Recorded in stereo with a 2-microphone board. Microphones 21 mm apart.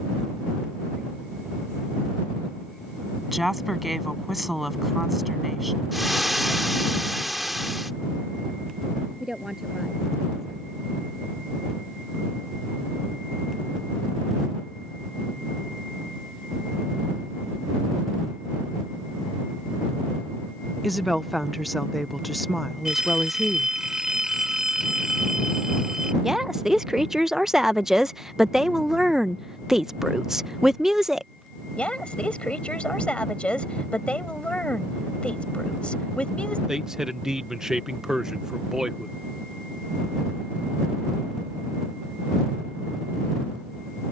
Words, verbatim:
Jasper gave a whistle of consternation. We don't want to run. Isabel found herself able to smile as well as he. Yes, these creatures are savages, but they will learn, these brutes, with music. Yes, these creatures are savages, but they will learn, these brutes, with music. Bates had indeed been shaping Persian from boyhood.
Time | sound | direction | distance
3.3 | a woman speaking | 5° right (ahead or behind) | ?
5.9 | frying | 10° right (ahead or behind) | ?
9.2 | a woman speaking | 20° right (ahead or behind) | ?
20.8 | a woman speaking | 5° left (ahead or behind) | ?
22.9 | a phone ringing | 30° right (ahead or behind) | ?
26.2 | a woman speaking | 25° right (ahead or behind) | ?
31.8 | a woman speaking | 60° left (ahead or behind) | ?
36.7 | a man speaking | 30° right (ahead or behind) | ?